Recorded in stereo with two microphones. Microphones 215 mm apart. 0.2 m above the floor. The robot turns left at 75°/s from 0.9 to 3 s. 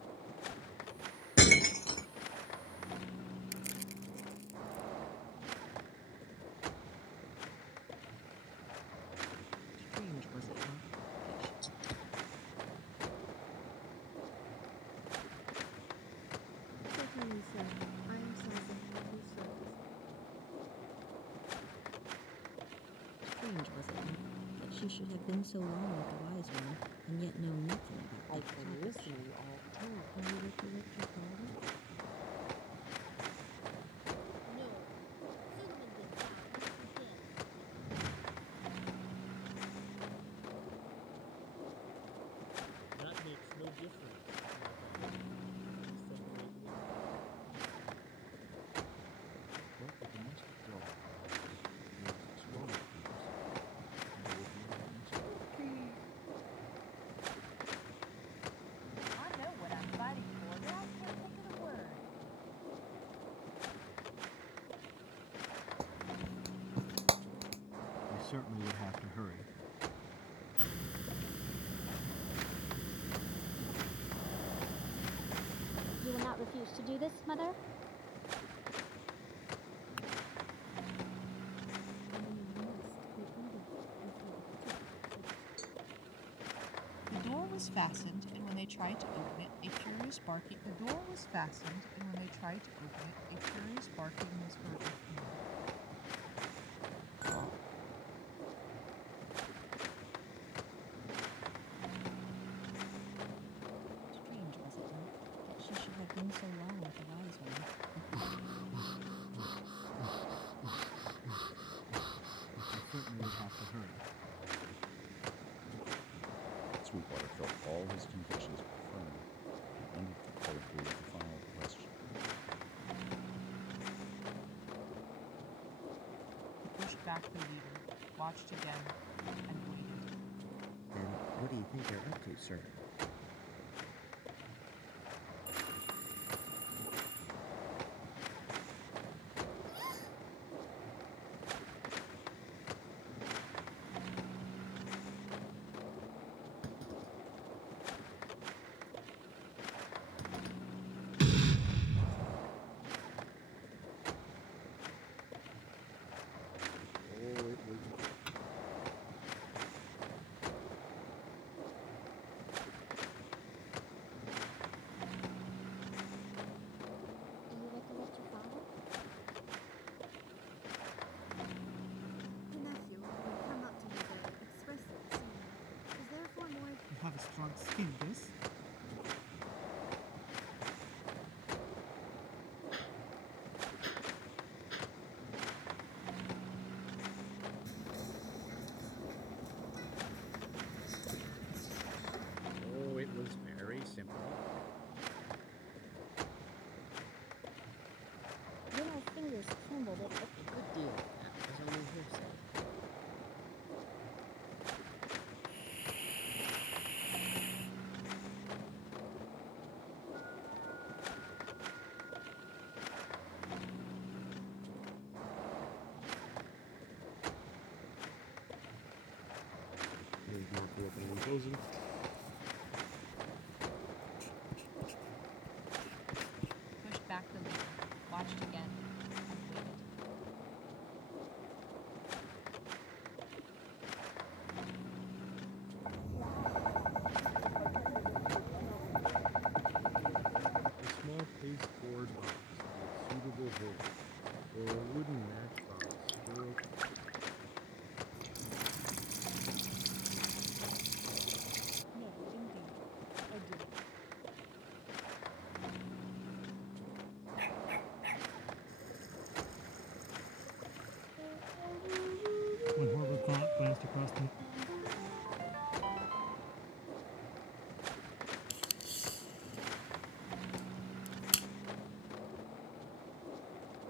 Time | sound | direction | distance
1.4 | breaking glass | 65° left (ahead or behind) | ?
3.5 | crushing | 80° right | ?
9.8 | a woman speaking | centre (ahead or behind) | ?
11.6 | a gunshot | 20° left (ahead or behind) | ?
16.9 | a woman speaking | 65° left (ahead or behind) | ?
23.2 | a woman speaking | 30° left (ahead or behind) | ?
28.3 | a woman speaking | 40° left (ahead or behind) | ?
30.1 | a woman speaking | 40° left (ahead or behind) | ?
34.5 | a woman speaking | 75° right (ahead or behind) | ?
37.7 | a whoosh | 55° right (ahead or behind) | ?
43.0 | a woman speaking | 75° left (ahead or behind) | ?
49.8 | a man speaking | 5° right (ahead or behind) | ?
55.2 | a child speaking | 45° right (ahead or behind) | ?
59.2 | a woman speaking | 15° left (ahead or behind) | ?
65.8 | a clap | 30° right (ahead or behind) | ?
68.1 | a man speaking | 5° left (ahead or behind) | ?
70.6 | a hiss | 5° right (ahead or behind) | ?
76.0 | a woman speaking | 5° right (ahead or behind) | ?
80.0 | crushing | 10° left (ahead or behind) | ?
82.1 | a woman speaking | 60° left (ahead or behind) | ?
85.6 | a cowbell | 45° right (ahead or behind) | ?
87.1 | a woman speaking | 35° left (ahead or behind) | ?
90.7 | a woman speaking | 15° right (ahead or behind) | ?
97.2 | a clink | 35° right (ahead or behind) | ?
104.1 | a woman speaking | 30° right (ahead or behind) | ?
108.1 | breathing | 20° right (ahead or behind) | ?
112.7 | a man speaking | 10° right (ahead or behind) | ?
116.8 | a man speaking | centre (ahead or behind) | ?
126.6 | a woman speaking | 15° right (ahead or behind) | ?
130.9 | a man speaking | 50° left (ahead or behind) | ?
135.5 | a phone ringing | 60° left (ahead or behind) | ?
139.7 | a gasp | 20° right (ahead or behind) | ?
146.6 | a clunk | 80° right | ?
151.2 | an explosion | 65° right (ahead or behind) | ?
156.9 | a man speaking | 20° right (ahead or behind) | ?
158.2 | a microwave | 5° right (ahead or behind) | ?
167.5 | a woman speaking | 20° left (ahead or behind) | ?
172.5 | a woman speaking | 15° left (ahead or behind) | ?
176.9 | a man speaking | 30° right (ahead or behind) | ?
182.7 | a whoosh | 90° left | ?
187.7 | whispering | 15° left (ahead or behind) | ?
192.5 | a man speaking | centre (ahead or behind) | ?
198.7 | a woman speaking | 20° right (ahead or behind) | ?
200.4 | a man speaking | 70° left (ahead or behind) | ?
205.5 | a hiss | 45° left (ahead or behind) | ?
210.1 | a flute | 65° left (ahead or behind) | ?
220.3 | writing | 50° left (ahead or behind) | ?
226.7 | a woman speaking | 5° right (ahead or behind) | ?
233.3 | a cat meowing | 90° left | ?
235.8 | tapping | 30° left (ahead or behind) | ?
240.8 | a man speaking | 20° right (ahead or behind) | ?
245.6 | dripping | 5° left (ahead or behind) | ?
248.1 | a running tap | 45° right (ahead or behind) | ?
251.9 | a woman speaking | 25° right (ahead or behind) | ?
257.4 | a dog barking | 55° right (ahead or behind) | ?
258.7 | dripping | 80° left | ?
261.2 | a flute | 30° right (ahead or behind) | ?
262.8 | a man speaking | 40° left (ahead or behind) | ?
264.4 | a ringtone | 35° right (ahead or behind) | ?
268.5 | tape being pulled | 30° left (ahead or behind) | ?